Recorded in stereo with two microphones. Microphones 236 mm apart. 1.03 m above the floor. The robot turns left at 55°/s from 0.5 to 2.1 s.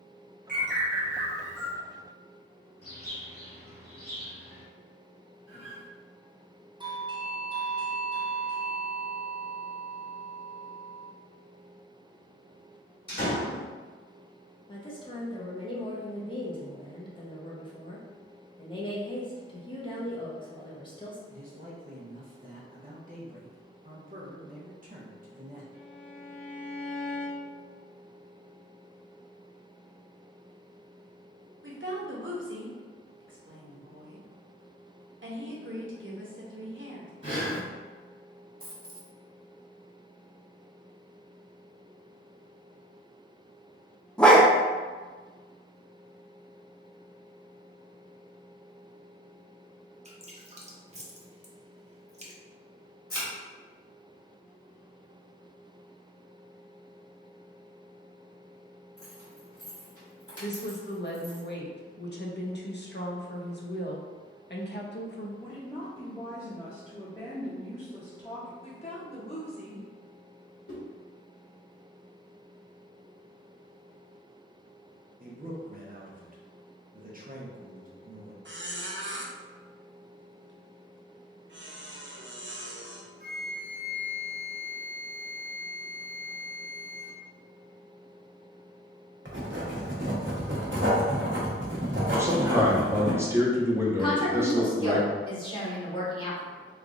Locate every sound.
0.5 s a bird: 35° right, 1.0 m; by 1.8 s 105° right, 1.0 m
2.8 s a bird: 80° left, 1.9 m
5.5 s a guitar: 55° left (ahead or behind), 1.4 m
6.8 s a doorbell: 20° right (ahead or behind), 0.6 m
13.1 s a door slam: 40° left (ahead or behind), 1.7 m
14.7 s a woman speaking: 20° left (ahead or behind), 0.7 m
21.3 s a man speaking: 35° right (ahead or behind), 0.8 m
25.7 s a violin: 40° right (ahead or behind), 1.1 m
31.6 s a woman speaking: 55° right (ahead or behind), 0.9 m
37.2 s breathing: 35° left (ahead or behind), 1.9 m
38.6 s a dropped coin: 40° right (ahead or behind), 0.7 m
44.2 s a dog barking: 5° left (ahead or behind), 0.5 m
50.0 s dripping: 30° right (ahead or behind), 0.6 m
53.1 s a thud: 65° left (ahead or behind), 1.4 m
59.0 s keys jangling: 70° left (ahead or behind), 1.4 m
60.4 s a woman speaking: 45° left (ahead or behind), 0.7 m
65.4 s a woman speaking: 15° left (ahead or behind), 0.8 m
68.6 s a woman speaking: 25° left (ahead or behind), 1.0 m
70.7 s a whoosh: 40° left (ahead or behind), 1.6 m
75.2 s a man speaking: 35° right (ahead or behind), 0.7 m
78.5 s a squeak: 50° right (ahead or behind), 0.6 m
83.2 s a flute: 40° right (ahead or behind), 1.1 m
89.2 s writing: 50° right (ahead or behind), 0.9 m
92.1 s a man speaking: 10° right (ahead or behind), 0.8 m
94.0 s a woman speaking: 20° left (ahead or behind), 1.1 m